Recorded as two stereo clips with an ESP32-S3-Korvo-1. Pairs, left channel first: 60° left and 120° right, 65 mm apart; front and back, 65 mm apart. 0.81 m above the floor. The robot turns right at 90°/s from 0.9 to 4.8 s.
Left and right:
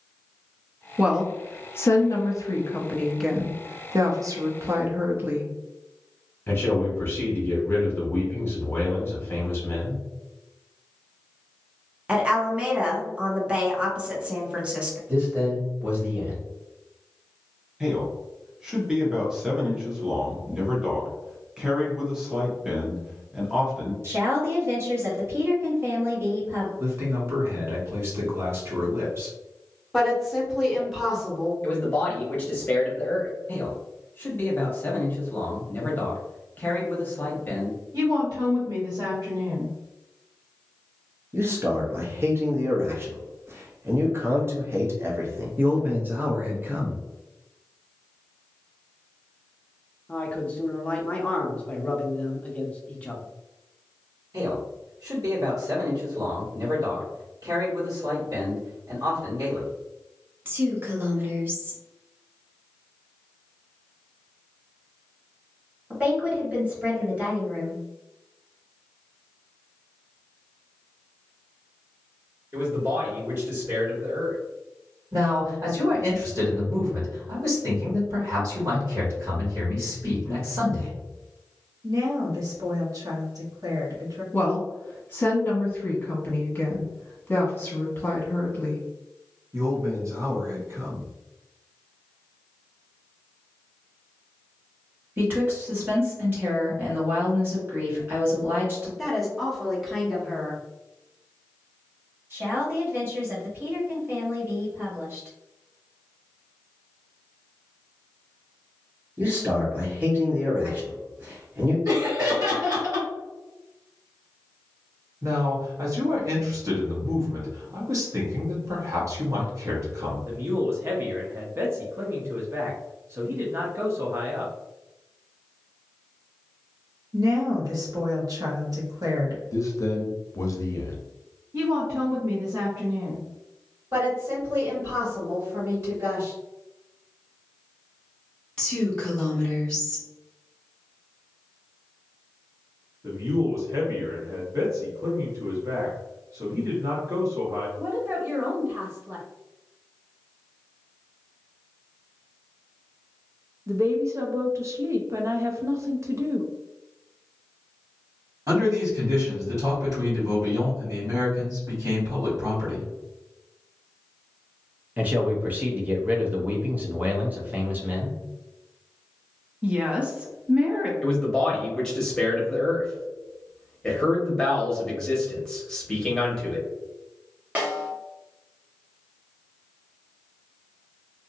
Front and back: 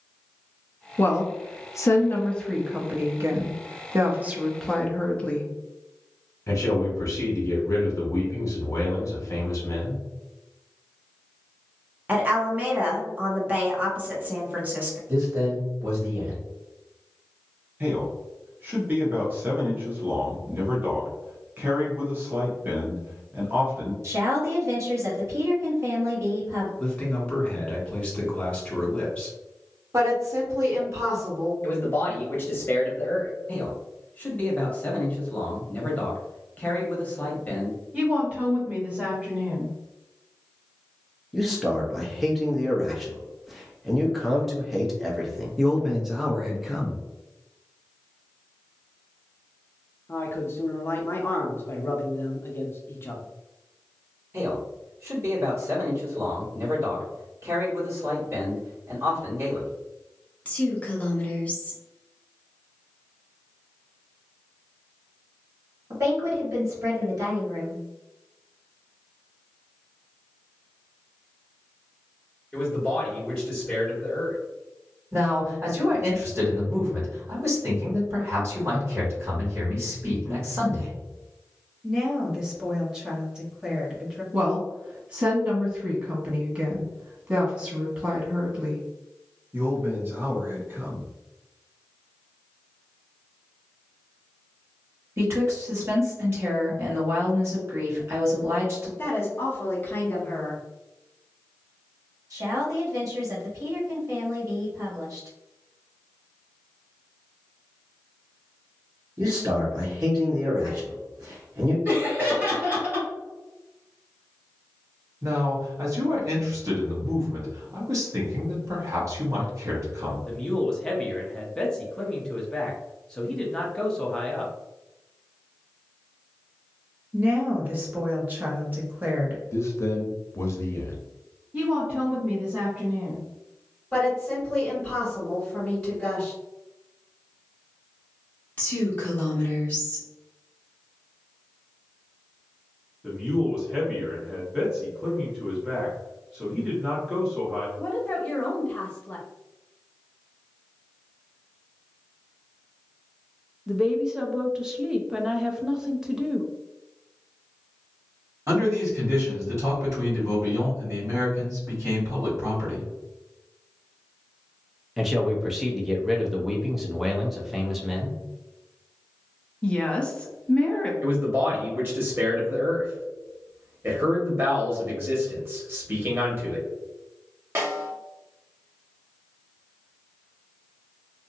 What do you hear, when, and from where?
1.0 s a woman speaking: 50° right, 0.6 m; by 5.5 s 70° right, 0.6 m
6.5 s a man speaking: 25° left, 1.0 m
12.1 s a woman speaking: 170° right, 0.8 m
15.1 s a man speaking: 175° right, 1.5 m
17.8 s a man speaking: 170° left, 0.9 m
24.0 s a woman speaking: 155° right, 1.2 m
26.8 s a man speaking: 75° right, 1.6 m
29.9 s a woman speaking: 155° left, 1.1 m
31.6 s a man speaking: 20° left, 1.2 m
33.5 s a man speaking: 45° left, 1.0 m
37.9 s a woman speaking: 115° right, 1.6 m
41.3 s a man speaking: 90° right, 0.8 m
45.6 s a man speaking: 100° right, 0.6 m
50.1 s a man speaking: 10° left, 0.7 m
54.3 s a man speaking: 140° right, 1.6 m
60.5 s a woman speaking: 65° right, 0.8 m
65.9 s a woman speaking: straight behind, 1.5 m
72.5 s a man speaking: 90° right, 1.6 m
75.1 s a man speaking: 140° right, 1.9 m
81.8 s a woman speaking: 100° right, 1.2 m
84.3 s a woman speaking: 120° left, 1.1 m
89.5 s a man speaking: 135° right, 1.0 m
95.2 s a woman speaking: 160° right, 1.3 m
99.0 s a woman speaking: 30° right, 0.9 m
102.3 s a woman speaking: 165° right, 1.5 m
109.2 s a man speaking: 170° right, 1.4 m
111.8 s laughter: 130° right, 1.5 m
115.2 s a man speaking: 150° right, 1.1 m
120.3 s a man speaking: 75° right, 0.8 m
127.1 s a woman speaking: 120° right, 1.1 m
129.5 s a man speaking: 40° left, 0.7 m
131.5 s a woman speaking: 120° right, 1.1 m
133.9 s a woman speaking: 85° right, 1.7 m
138.6 s a woman speaking: 5° left, 0.9 m
143.0 s a man speaking: 105° right, 1.4 m
147.8 s a woman speaking: 70° right, 1.2 m
153.7 s a woman speaking: 100° right, 0.5 m
158.5 s a man speaking: 150° right, 1.8 m
165.0 s a man speaking: 100° right, 0.7 m
169.6 s a woman speaking: 60° right, 0.7 m
171.0 s a man speaking: 140° left, 1.1 m
177.6 s a snare drum: 175° right, 1.3 m